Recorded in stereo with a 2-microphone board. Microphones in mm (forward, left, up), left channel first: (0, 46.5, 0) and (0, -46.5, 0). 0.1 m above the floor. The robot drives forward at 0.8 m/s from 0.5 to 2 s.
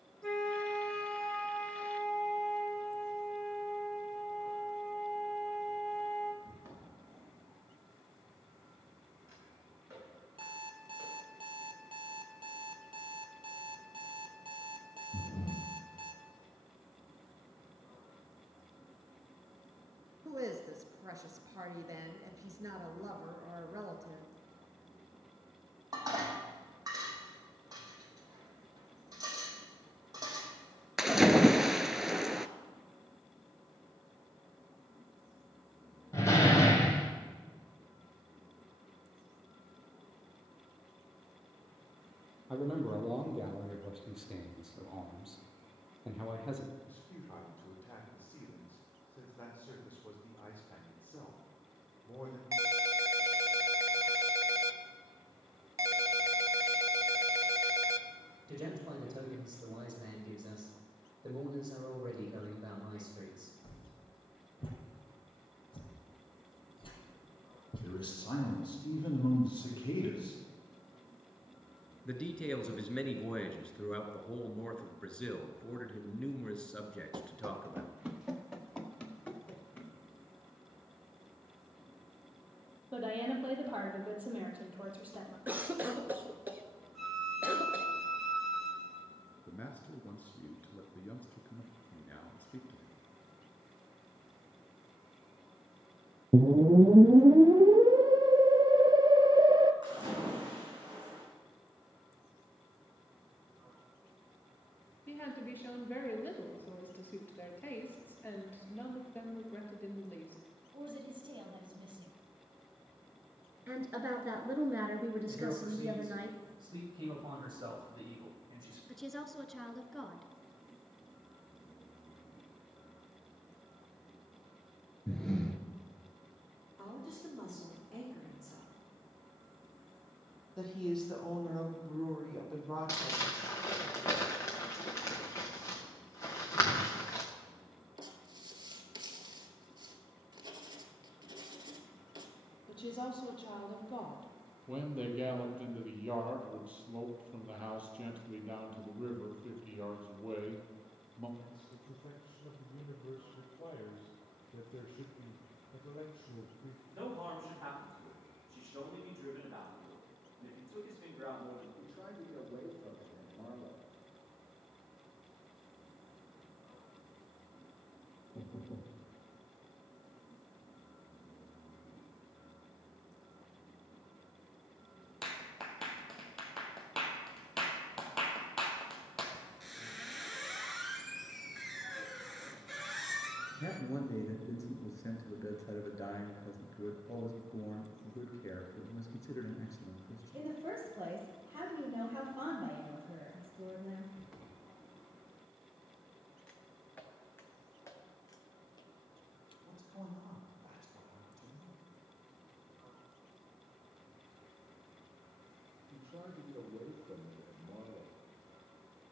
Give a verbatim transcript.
Who is this precious party, then, if he's not a lover or a relative? I remember a long gallery of rusty stains of arms, and how I hesitated. It was futile to attack the ceilings, since that surface was the ice tank itself. More than... To gentrify the tokens the wise man gives us, the mourners are already going about high streets. There is silence, even among the cicadas. The details of his many voyages throughout the whole north of Brazil afforded him numerous subjects to talk about. So Diana played the part of a good Samaritan towards her stepmother. The master wants you to let the youngster come up to me now and speak to him. He had to be shown very little so as to suit their tastes, and none of them regretted in the least. Or was it his tail that is missing? And about that little matter we were discussing the other night. Sleep came upon herself, the eagle, and she... But she is also a child of God. How does the muscle anchor himself? That he is the owner of a brewery up in Rochester. But she is also a child of God. When they galloped into the yard, which sloped from the house gently down to the river fifty yards away, As the perfection of the universe requires that there should be intellectual free. No harm should happen to her. She should only be driven about a little. And if he took his finger out more than he tried to get away from it, then Marla. Happened one day that Vincent was sent to the bedside of a dying peasant who had always borne good care of him and was considered an excellent Christian. In the first place, how do you know how fond I am of her? Asked Lord Lamb. What's going on? That's what I want to know. He tried to get away from it, and Marla.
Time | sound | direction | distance
0.2 | a flute | 5° left (ahead or behind) | 1.0 m
6.4 | footsteps | 30° right (ahead or behind) | 4.5 m
10.4 | an alarm clock | 65° right (ahead or behind) | 1.3 m
15.1 | breathing | 80° left | 1.3 m
20.2 | a woman speaking | 40° right (ahead or behind) | 1.5 m
25.9 | dishes clattering | 45° right (ahead or behind) | 2.5 m
31.0 | a splash | 5° right (ahead or behind) | 0.6 m
36.1 | a door slam | 30° left (ahead or behind) | 2.5 m
42.5 | a man speaking | 5° right (ahead or behind) | 2.5 m
46.8 | a man speaking | 15° left (ahead or behind) | 3.5 m
52.5 | a ringtone | 35° right (ahead or behind) | 0.7 m
58.5 | a man speaking | 45° right (ahead or behind) | 5 m
63.6 | a whoosh | 65° left (ahead or behind) | 3 m
67.8 | a man speaking | 55° left (ahead or behind) | 3.5 m
72.0 | a man speaking | 10° left (ahead or behind) | 1.3 m
77.1 | running footsteps | 50° right (ahead or behind) | 1.1 m
82.9 | a woman speaking | 15° right (ahead or behind) | 3 m
85.5 | a cough | 20° right (ahead or behind) | 1.3 m
87.0 | a flute | centre (ahead or behind) | 1.8 m
89.5 | a man speaking | 20° left (ahead or behind) | 1.1 m
96.3 | a whoosh | 50° right (ahead or behind) | 0.6 m
99.8 | a splash | 55° right (ahead or behind) | 5 m
105.1 | a woman speaking | 20° left (ahead or behind) | 2.5 m
110.7 | a woman speaking | 55° right (ahead or behind) | 3 m
113.7 | a woman speaking | 25° right (ahead or behind) | 1.1 m
115.3 | a man speaking | 50° right (ahead or behind) | 4.5 m
118.9 | a woman speaking | centre (ahead or behind) | 1.1 m
125.1 | breathing | 5° left (ahead or behind) | 1.2 m
126.8 | a woman speaking | 5° right (ahead or behind) | 5 m
130.6 | a woman speaking | 5° left (ahead or behind) | 3.5 m
132.9 | crumpling | 30° left (ahead or behind) | 2.5 m
138.0 | writing | 50° right (ahead or behind) | 1.3 m
142.7 | a woman speaking | 55° left (ahead or behind) | 2.5 m
144.7 | a man speaking | 15° right (ahead or behind) | 2.5 m
151.4 | a man speaking | 65° left (ahead or behind) | 2.5 m
156.9 | a man speaking | 30° right (ahead or behind) | 6.5 m
161.8 | a man speaking | centre (ahead or behind) | 4.5 m
168.3 | knocking | 30° left (ahead or behind) | 2 m
175.2 | a clap | 5° left (ahead or behind) | 2 m
179.3 | a squeak | centre (ahead or behind) | 0.8 m
183.6 | a man speaking | 35° left (ahead or behind) | 2 m
190.3 | a woman speaking | 25° right (ahead or behind) | 3.5 m
194.1 | footsteps | 5° right (ahead or behind) | 4 m
199.7 | a man speaking | 40° right (ahead or behind) | 4 m
205.9 | a man speaking | 25° right (ahead or behind) | 2.5 m